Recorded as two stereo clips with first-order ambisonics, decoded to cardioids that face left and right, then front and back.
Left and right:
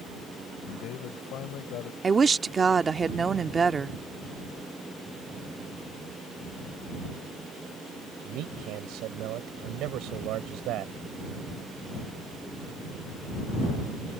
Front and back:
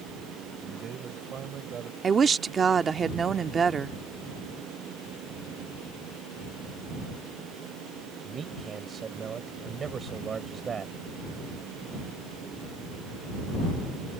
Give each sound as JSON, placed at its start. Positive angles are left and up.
{"t": 0.6, "sound": "a man speaking", "azimuth_deg": 125}
{"t": 2.0, "sound": "a woman speaking", "azimuth_deg": -140}
{"t": 8.2, "sound": "a man speaking", "azimuth_deg": -115}